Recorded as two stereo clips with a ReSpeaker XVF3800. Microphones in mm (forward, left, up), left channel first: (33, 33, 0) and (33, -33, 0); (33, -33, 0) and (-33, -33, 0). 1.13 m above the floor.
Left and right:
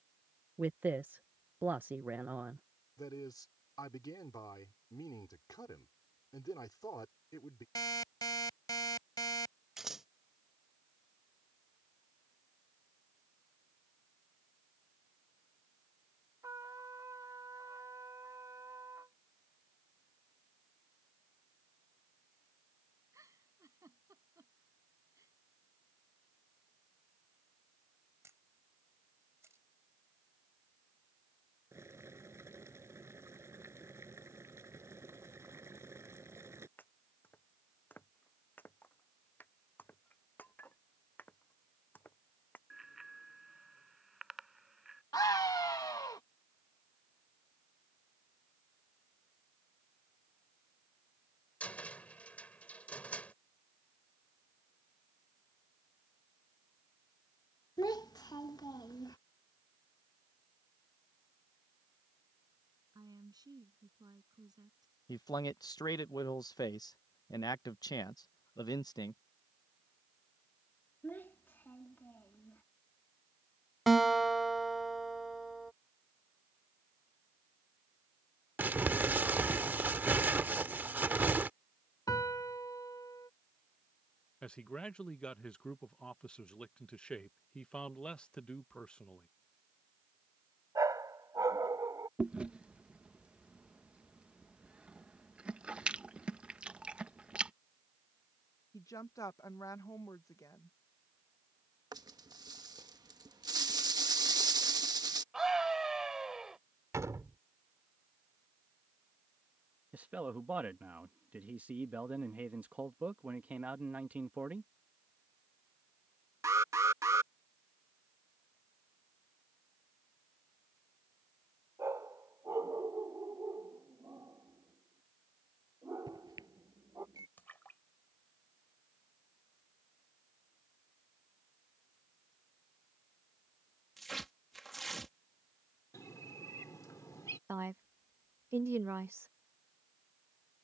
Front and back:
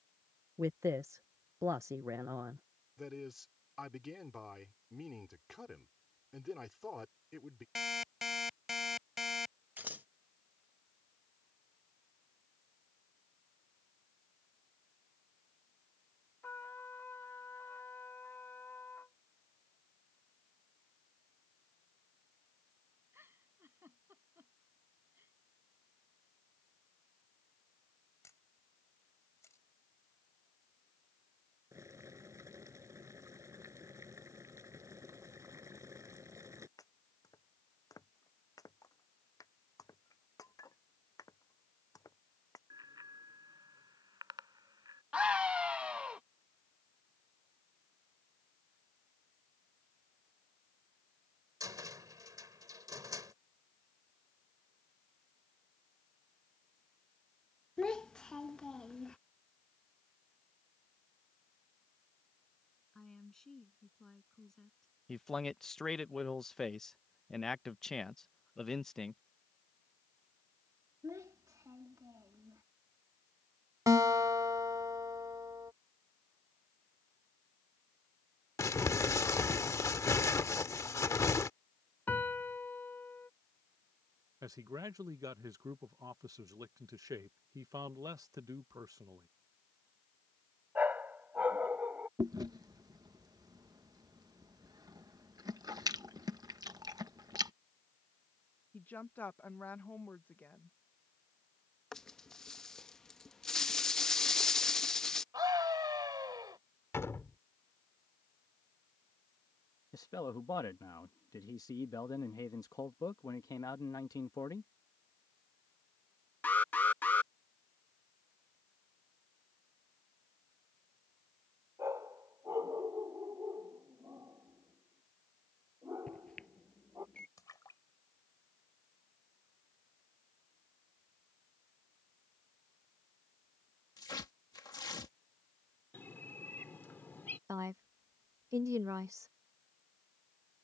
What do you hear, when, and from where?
0.6 s a woman speaking: 145° right
3.0 s a man speaking: 95° left
7.8 s an alarm clock: 95° left
9.8 s scissors: 165° right
16.4 s a trumpet: 55° right
23.1 s a giggle: 125° right
28.2 s a camera shutter: 40° right
31.7 s boiling: 140° right
36.8 s chopping: 30° left
42.7 s a bicycle bell: 175° right
45.1 s a scream: 110° left
51.6 s a cupboard door: 160° left
57.8 s a child speaking: 80° left
62.9 s a woman speaking: 85° right
65.1 s a man speaking: 85° left
71.0 s a child speaking: 145° left
73.9 s a guitar: straight behind
78.6 s crumpling: 30° right
82.1 s a piano: 60° left
84.4 s a man speaking: 165° left
90.8 s a dog barking: 115° right
92.2 s chewing: 165° right
98.7 s a woman speaking: 60° left
101.9 s a rattle: 80° right
105.3 s a scream: 175° right
106.9 s a door slam: 50° right
109.9 s a man speaking: 25° right
116.4 s an alarm: 60° right
121.8 s a dog barking: 135° right
126.1 s a microwave: 75° right
127.4 s a splash: 30° left
134.0 s tearing paper: 5° left
135.9 s a bird: 55° left
137.5 s a woman speaking: 140° right